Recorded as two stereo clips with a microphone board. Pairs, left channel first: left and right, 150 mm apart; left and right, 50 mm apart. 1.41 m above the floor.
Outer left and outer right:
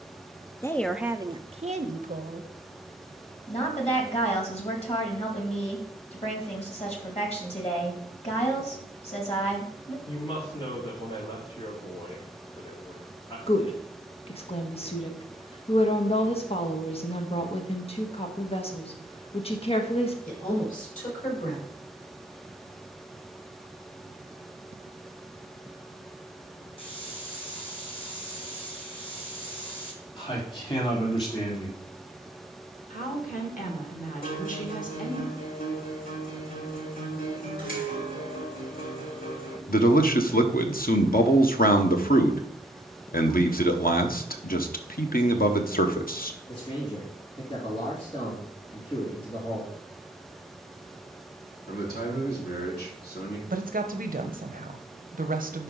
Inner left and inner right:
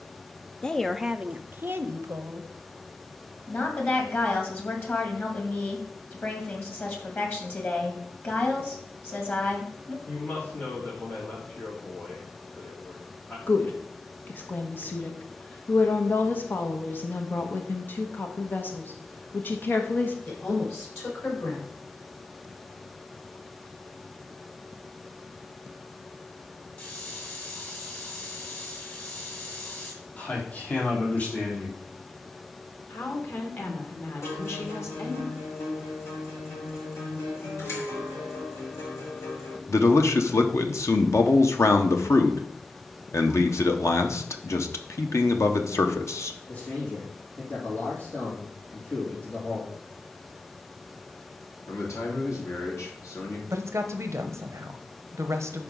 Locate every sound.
0.6 s a woman speaking: 20° left (ahead or behind), 0.5 m; by 2.5 s 65° right (ahead or behind), 1.0 m
3.5 s a woman speaking: 45° left (ahead or behind), 2.5 m
10.1 s a woman speaking: 30° left (ahead or behind), 2.5 m
13.5 s a woman speaking: 40° left (ahead or behind), 1.2 m
20.2 s a woman speaking: 60° left (ahead or behind), 4 m
26.8 s a hiss: 35° left (ahead or behind), 2.5 m
30.2 s a man speaking: 35° left (ahead or behind), 4 m
32.9 s a woman speaking: 60° left (ahead or behind), 1.8 m
34.2 s a guitar: 65° left (ahead or behind), 3 m
39.7 s a man speaking: 70° left (ahead or behind), 1.0 m
46.5 s a man speaking: 30° left (ahead or behind), 3 m
51.7 s a man speaking: 85° left, 3 m
53.5 s a woman speaking: 65° right (ahead or behind), 0.8 m